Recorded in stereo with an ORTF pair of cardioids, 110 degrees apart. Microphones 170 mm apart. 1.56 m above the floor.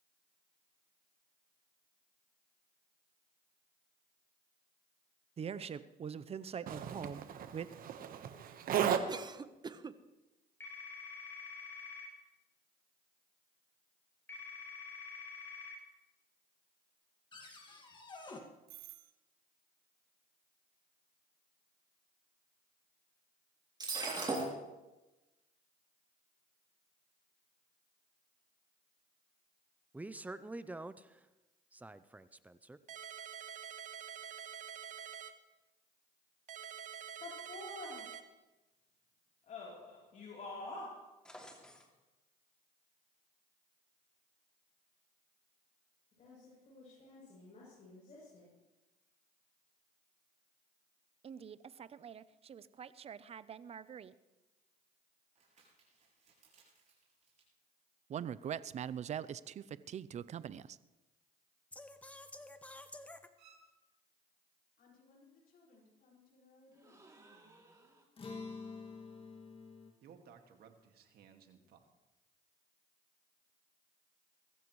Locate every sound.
5.4 s a man speaking: 35° right, 0.7 m
6.7 s a zipper: 60° right, 1.2 m
9.1 s a cough: 25° right, 0.9 m
10.6 s a phone ringing: 15° left, 6 m
17.3 s a cupboard door: 25° left, 2 m
18.7 s a doorbell: 65° right, 1.3 m
23.8 s breaking glass: 25° right, 6.5 m
29.9 s a man speaking: 10° right, 0.5 m
32.9 s a ringtone: 50° right, 1.2 m
37.2 s laughter: 50° left, 3.5 m
41.2 s a drawer: 5° left, 2.5 m
46.1 s a woman speaking: 45° left, 8 m
51.2 s a woman speaking: 40° right, 0.6 m
55.4 s crumpling: 45° right, 7.5 m
58.1 s a man speaking: 45° right, 0.5 m
61.7 s singing: 10° left, 1.0 m
63.4 s a violin: 65° right, 3 m
64.8 s a woman speaking: 60° left, 5.5 m
66.7 s a gasp: 20° right, 3 m
68.2 s a guitar: 35° left, 2.5 m
70.0 s a man speaking: 70° right, 2 m